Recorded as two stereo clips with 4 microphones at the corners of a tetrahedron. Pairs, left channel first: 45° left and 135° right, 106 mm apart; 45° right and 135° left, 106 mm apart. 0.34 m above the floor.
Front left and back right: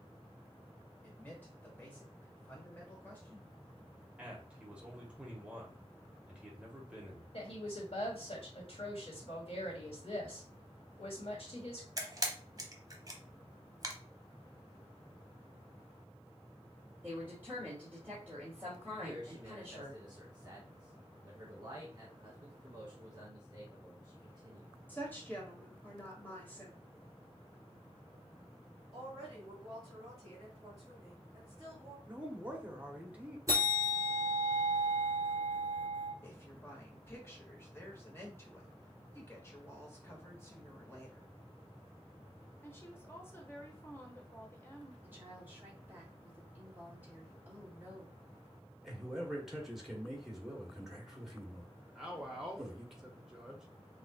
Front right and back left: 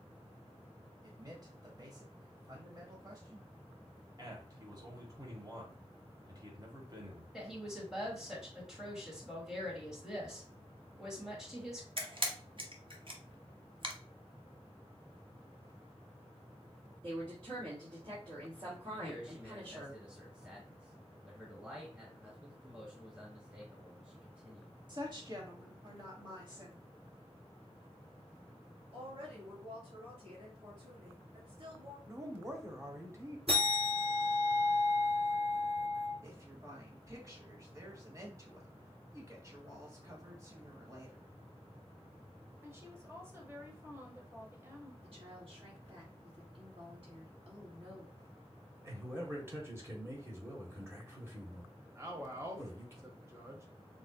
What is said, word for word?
Admit the basic, fundamental question. And he was only twenty-one, and he had never been in. That he was above such atrocious vulgarity as this was much to his... They were determined to detect her in some crime Here, and punish her. To assert sadness, but her delight at Cuthbert's promotion was unmistakable, and she continued. Such gentlemen are not my sin. Already would Walter Roti and importunity, and still more. No more there are indeed. If you're buying pictures, there's an end to it. You get your walls covered sooner or later. And she was also very fond of all the animals. The child shrank back with an involuntary, oh no. And whoever it touches can make his will and contract for the funeral. Ow, wow, well, said the judge.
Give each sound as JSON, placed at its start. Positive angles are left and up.
{"t": 1.0, "sound": "a man speaking", "azimuth_deg": 110, "distance_m": 1.1}
{"t": 4.2, "sound": "a man speaking", "azimuth_deg": 150, "distance_m": 1.2}
{"t": 7.3, "sound": "a woman speaking", "azimuth_deg": 50, "distance_m": 2.0}
{"t": 12.0, "sound": "a camera shutter", "azimuth_deg": 170, "distance_m": 0.9}
{"t": 17.0, "sound": "a woman speaking", "azimuth_deg": 155, "distance_m": 2.5}
{"t": 19.0, "sound": "a man speaking", "azimuth_deg": -150, "distance_m": 1.5}
{"t": 24.9, "sound": "a woman speaking", "azimuth_deg": 110, "distance_m": 1.6}
{"t": 28.9, "sound": "a woman speaking", "azimuth_deg": 170, "distance_m": 3.0}
{"t": 32.1, "sound": "a woman speaking", "azimuth_deg": 160, "distance_m": 1.1}
{"t": 33.5, "sound": "a bell", "azimuth_deg": 165, "distance_m": 3.0}
{"t": 36.2, "sound": "a woman speaking", "azimuth_deg": 100, "distance_m": 1.4}
{"t": 42.6, "sound": "a woman speaking", "azimuth_deg": 95, "distance_m": 1.1}
{"t": 45.0, "sound": "a woman speaking", "azimuth_deg": 155, "distance_m": 2.5}
{"t": 48.8, "sound": "a man speaking", "azimuth_deg": 145, "distance_m": 1.4}
{"t": 52.0, "sound": "a man speaking", "azimuth_deg": 145, "distance_m": 1.1}